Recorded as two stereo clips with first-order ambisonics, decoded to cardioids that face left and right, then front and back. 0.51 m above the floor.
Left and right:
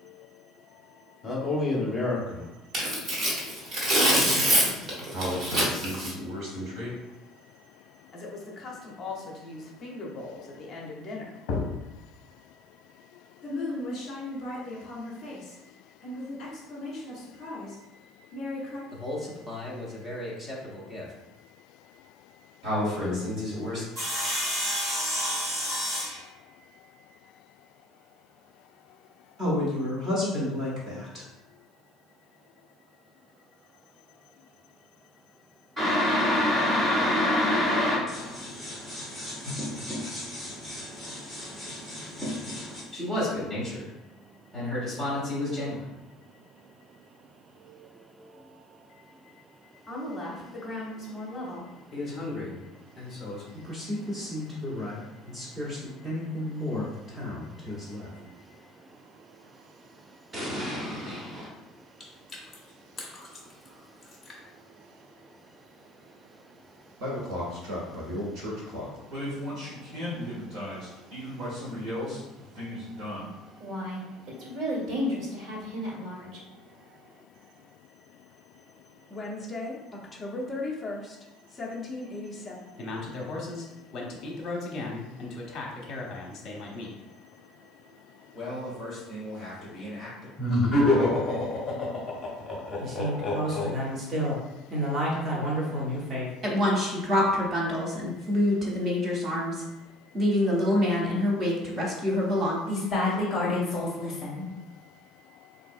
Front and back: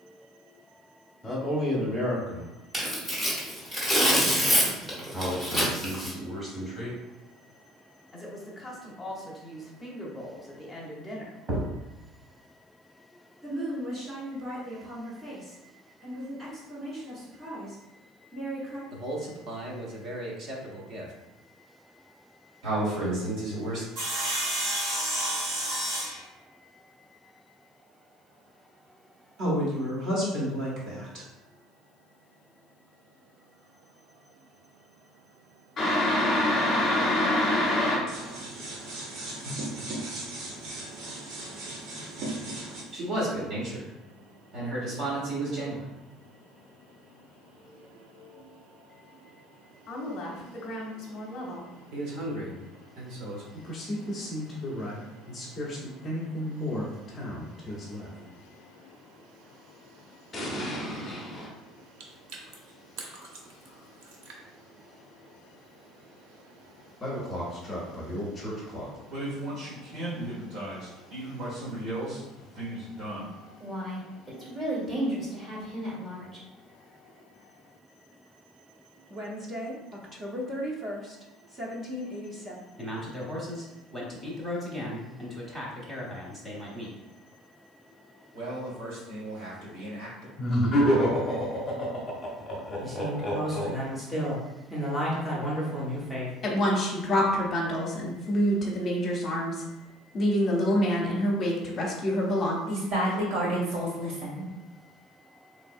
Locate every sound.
1.2 s a man speaking: 85° left, 0.8 m; by 2.5 s 160° right, 0.9 m
2.7 s tearing paper: 110° right, 0.9 m
5.1 s a man speaking: 105° right, 1.6 m
8.1 s a woman speaking: 80° left, 0.7 m
11.5 s a thud: 120° left, 0.8 m
13.4 s a woman speaking: 125° left, 1.4 m
18.9 s a man speaking: 175° right, 0.7 m
22.6 s a man speaking: 150° right, 2.0 m
23.9 s sawing: 150° right, 1.6 m
29.4 s a woman speaking: 155° right, 1.8 m
35.8 s boiling: 30° right, 1.2 m
38.1 s scissors: 175° right, 0.9 m
42.9 s a man speaking: 160° right, 1.3 m
49.9 s a woman speaking: 5° left, 0.9 m
51.9 s a man speaking: 165° left, 1.2 m
53.5 s a man speaking: 40° right, 1.2 m
60.3 s an explosion: 55° right, 0.7 m
62.0 s chewing: 170° left, 0.7 m
67.0 s a man speaking: 85° right, 1.4 m
69.1 s a man speaking: 135° right, 1.4 m
73.6 s a woman speaking: 120° right, 1.6 m
79.1 s a woman speaking: 160° left, 0.7 m
82.8 s a man speaking: 105° left, 0.9 m
88.3 s a man speaking: 165° left, 2.0 m
90.4 s laughter: 60° left, 1.1 m
92.8 s a man speaking: 85° right, 0.8 m
96.4 s a woman speaking: 50° right, 0.8 m
102.7 s a woman speaking: 160° left, 1.9 m